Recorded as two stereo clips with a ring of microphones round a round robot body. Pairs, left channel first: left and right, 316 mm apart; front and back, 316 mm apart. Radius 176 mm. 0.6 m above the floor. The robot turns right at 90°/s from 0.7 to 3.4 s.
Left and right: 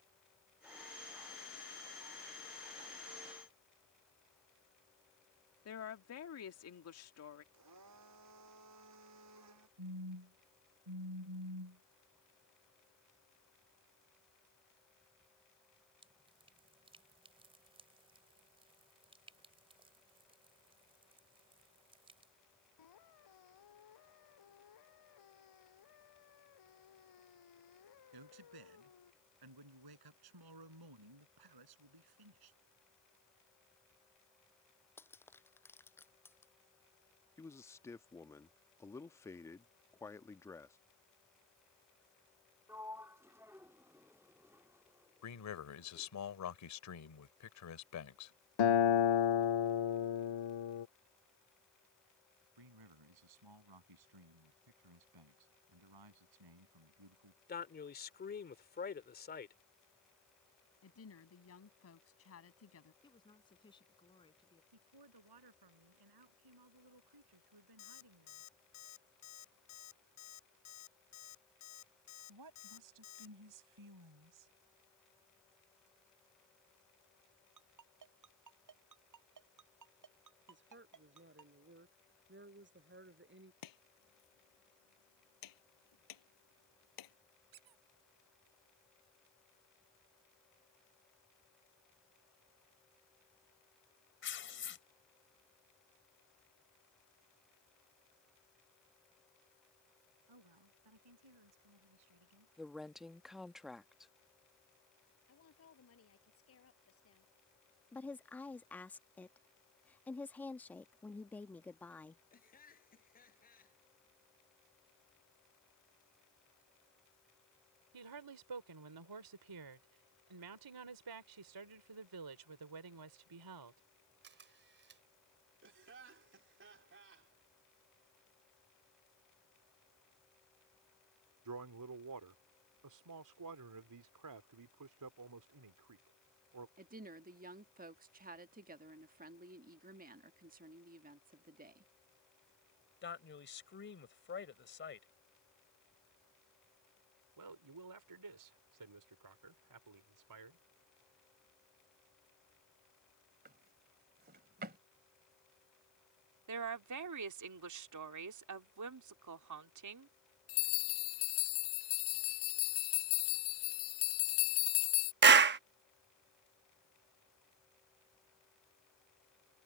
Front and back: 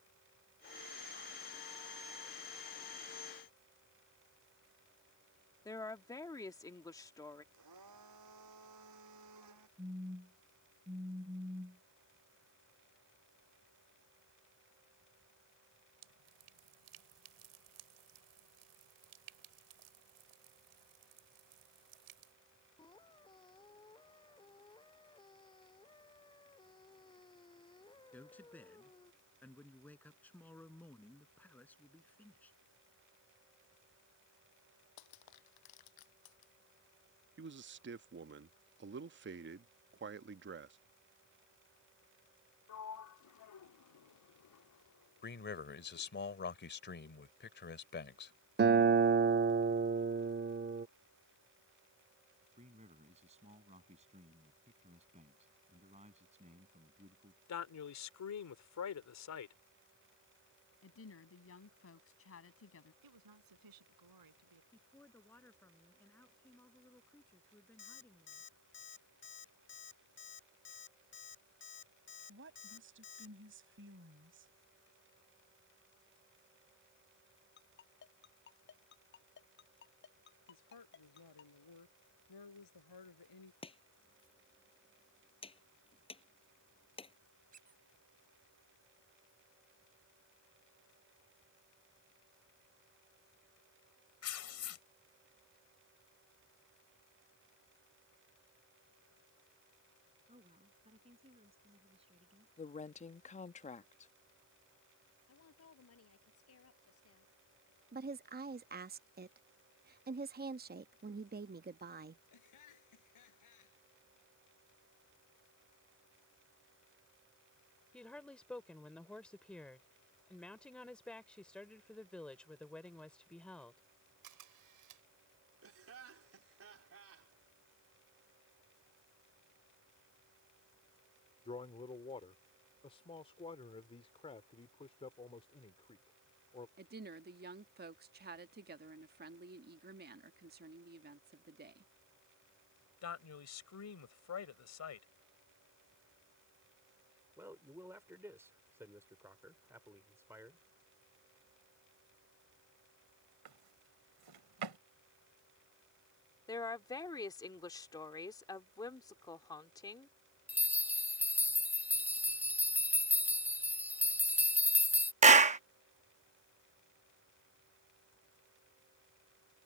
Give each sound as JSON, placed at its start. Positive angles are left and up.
{"t": 5.7, "sound": "a woman speaking", "azimuth_deg": 75}
{"t": 7.5, "sound": "a blender", "azimuth_deg": -135}
{"t": 9.8, "sound": "a phone buzzing", "azimuth_deg": -100}
{"t": 16.0, "sound": "dripping", "azimuth_deg": -165}
{"t": 22.8, "sound": "a squeak", "azimuth_deg": 75}
{"t": 28.1, "sound": "a man speaking", "azimuth_deg": -85}
{"t": 35.0, "sound": "crushing", "azimuth_deg": 5}
{"t": 37.4, "sound": "a man speaking", "azimuth_deg": 165}
{"t": 42.7, "sound": "a sliding door", "azimuth_deg": -10}
{"t": 45.2, "sound": "a man speaking", "azimuth_deg": 55}
{"t": 48.6, "sound": "a guitar", "azimuth_deg": 120}
{"t": 52.6, "sound": "a man speaking", "azimuth_deg": -110}
{"t": 57.5, "sound": "a man speaking", "azimuth_deg": 30}
{"t": 60.8, "sound": "a woman speaking", "azimuth_deg": 45}
{"t": 63.0, "sound": "a woman speaking", "azimuth_deg": 170}
{"t": 64.7, "sound": "a woman speaking", "azimuth_deg": -85}
{"t": 67.8, "sound": "an alarm clock", "azimuth_deg": 55}
{"t": 72.3, "sound": "a woman speaking", "azimuth_deg": -125}
{"t": 77.6, "sound": "a ringtone", "azimuth_deg": -60}
{"t": 80.5, "sound": "a woman speaking", "azimuth_deg": -35}
{"t": 83.6, "sound": "chopping", "azimuth_deg": 75}
{"t": 87.5, "sound": "a squeak", "azimuth_deg": -110}
{"t": 94.2, "sound": "tearing paper", "azimuth_deg": 40}
{"t": 100.3, "sound": "a woman speaking", "azimuth_deg": -105}
{"t": 102.6, "sound": "a woman speaking", "azimuth_deg": 0}
{"t": 105.3, "sound": "a woman speaking", "azimuth_deg": 45}
{"t": 107.9, "sound": "a woman speaking", "azimuth_deg": 170}
{"t": 112.3, "sound": "laughter", "azimuth_deg": 25}
{"t": 117.9, "sound": "a woman speaking", "azimuth_deg": -85}
{"t": 124.2, "sound": "a camera shutter", "azimuth_deg": -150}
{"t": 125.6, "sound": "laughter", "azimuth_deg": -140}
{"t": 131.4, "sound": "a man speaking", "azimuth_deg": -75}
{"t": 136.8, "sound": "a woman speaking", "azimuth_deg": -140}
{"t": 143.0, "sound": "a man speaking", "azimuth_deg": 35}
{"t": 147.4, "sound": "a man speaking", "azimuth_deg": -100}
{"t": 153.4, "sound": "a drawer", "azimuth_deg": -155}
{"t": 156.5, "sound": "a woman speaking", "azimuth_deg": -80}
{"t": 160.5, "sound": "a bell", "azimuth_deg": 95}
{"t": 165.2, "sound": "a clap", "azimuth_deg": -125}